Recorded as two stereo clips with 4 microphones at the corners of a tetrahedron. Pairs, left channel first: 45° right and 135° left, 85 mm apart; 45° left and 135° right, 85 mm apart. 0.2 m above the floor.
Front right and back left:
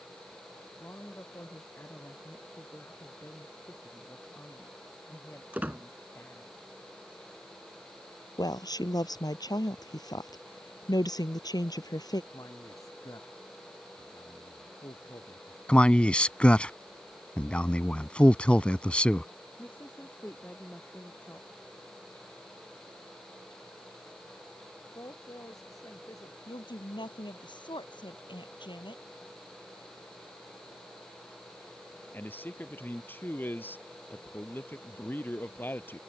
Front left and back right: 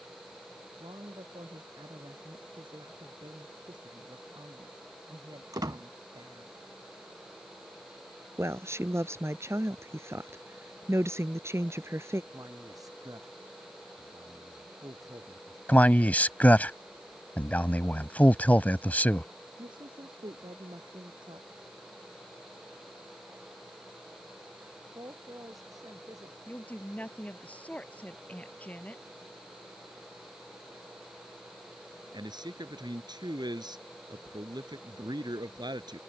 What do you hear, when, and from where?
0.8 s a woman speaking: 105° right
5.5 s a squeak: 160° right
8.4 s a woman speaking: 80° right
12.3 s a man speaking: 90° right
15.7 s a man speaking: 10° left
19.6 s a woman speaking: 115° right
24.9 s a woman speaking: 90° right
26.5 s a woman speaking: 30° right
32.1 s a man speaking: 110° right